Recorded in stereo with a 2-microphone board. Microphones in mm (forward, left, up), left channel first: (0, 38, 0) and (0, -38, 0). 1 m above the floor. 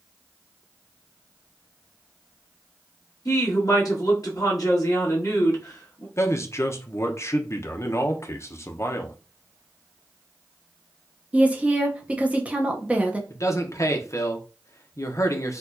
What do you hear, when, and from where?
3.2 s a woman speaking: 50° left (ahead or behind), 1.9 m
6.2 s a man speaking: 40° left (ahead or behind), 0.6 m
11.3 s a woman speaking: 20° right (ahead or behind), 0.6 m
13.3 s a man speaking: 40° left (ahead or behind), 0.7 m